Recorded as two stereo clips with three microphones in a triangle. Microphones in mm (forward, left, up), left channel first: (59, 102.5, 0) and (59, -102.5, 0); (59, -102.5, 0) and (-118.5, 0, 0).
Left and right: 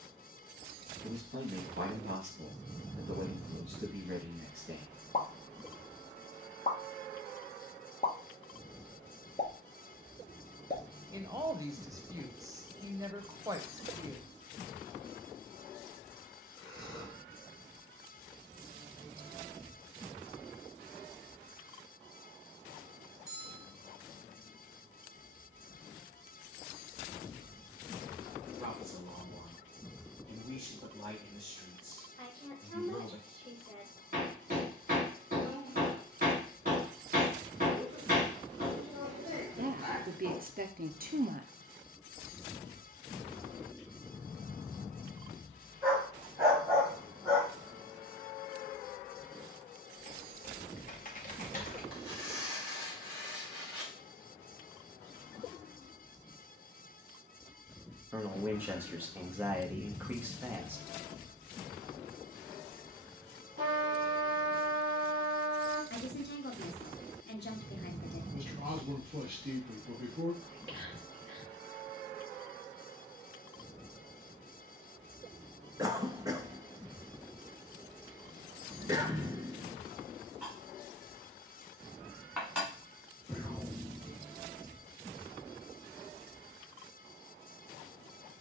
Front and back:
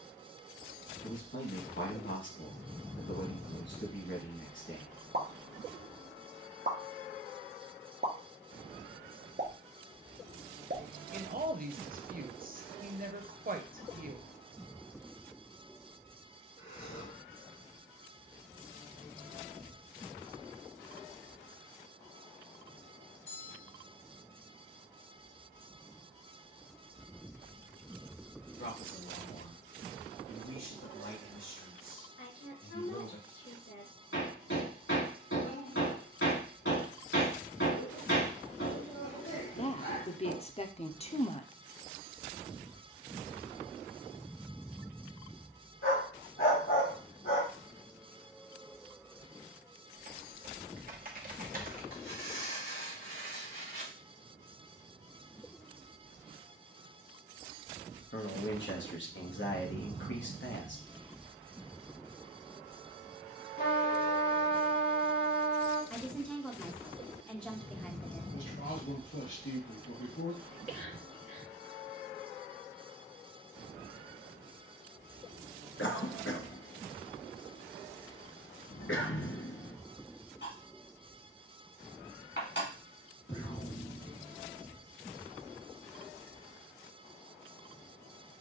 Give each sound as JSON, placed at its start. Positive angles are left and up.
{"t": 1.0, "sound": "a man speaking", "azimuth_deg": -55, "distance_m": 1.6}
{"t": 5.1, "sound": "a pop", "azimuth_deg": 130, "distance_m": 0.9}
{"t": 11.1, "sound": "a woman speaking", "azimuth_deg": -160, "distance_m": 0.7}
{"t": 16.6, "sound": "breathing", "azimuth_deg": -20, "distance_m": 2.5}
{"t": 23.3, "sound": "a bell", "azimuth_deg": 0, "distance_m": 1.9}
{"t": 28.6, "sound": "a man speaking", "azimuth_deg": -30, "distance_m": 3.0}
{"t": 32.2, "sound": "a woman speaking", "azimuth_deg": -45, "distance_m": 3.5}
{"t": 34.1, "sound": "hammering", "azimuth_deg": -45, "distance_m": 3.0}
{"t": 39.6, "sound": "a woman speaking", "azimuth_deg": -80, "distance_m": 0.5}
{"t": 45.8, "sound": "a dog barking", "azimuth_deg": -15, "distance_m": 2.5}
{"t": 49.9, "sound": "typing on a keyboard", "azimuth_deg": 125, "distance_m": 0.9}
{"t": 51.9, "sound": "tearing paper", "azimuth_deg": -25, "distance_m": 3.0}
{"t": 58.1, "sound": "a man speaking", "azimuth_deg": -10, "distance_m": 1.0}
{"t": 63.6, "sound": "a trumpet", "azimuth_deg": -45, "distance_m": 2.0}
{"t": 65.9, "sound": "a woman speaking", "azimuth_deg": 55, "distance_m": 0.9}
{"t": 68.3, "sound": "a man speaking", "azimuth_deg": -45, "distance_m": 2.5}
{"t": 70.4, "sound": "whispering", "azimuth_deg": -20, "distance_m": 3.0}
{"t": 75.8, "sound": "a cough", "azimuth_deg": -15, "distance_m": 0.9}
{"t": 80.4, "sound": "cutlery clinking", "azimuth_deg": -5, "distance_m": 2.5}
{"t": 83.3, "sound": "an explosion", "azimuth_deg": -10, "distance_m": 2.5}